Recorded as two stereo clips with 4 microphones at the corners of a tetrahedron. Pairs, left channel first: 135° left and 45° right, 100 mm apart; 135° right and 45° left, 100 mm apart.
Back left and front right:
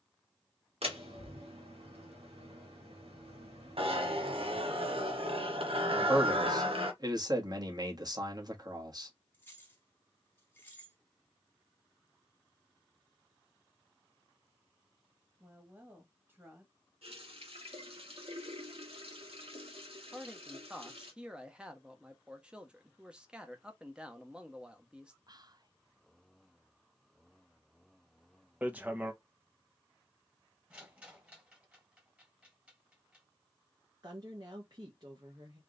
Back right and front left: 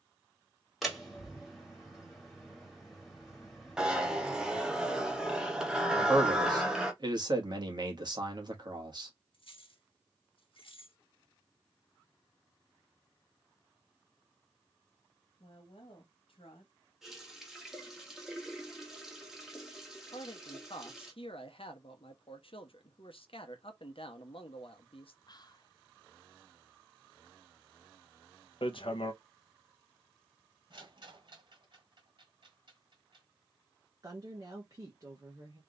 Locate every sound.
0.8 s a door slam: 45° right, 2.0 m
3.8 s a zipper: 35° right, 0.9 m
5.9 s a man speaking: 5° left, 1.5 m
9.3 s keys jangling: 155° right, 1.2 m
15.4 s a woman speaking: 115° right, 1.4 m
17.0 s a running tap: 45° right, 1.7 m
20.1 s a man speaking: 125° right, 1.0 m
25.3 s whispering: 90° right, 0.6 m
28.6 s hammering: 120° right, 0.8 m
30.7 s a rattle: 30° left, 1.8 m
34.0 s a woman speaking: 5° right, 1.3 m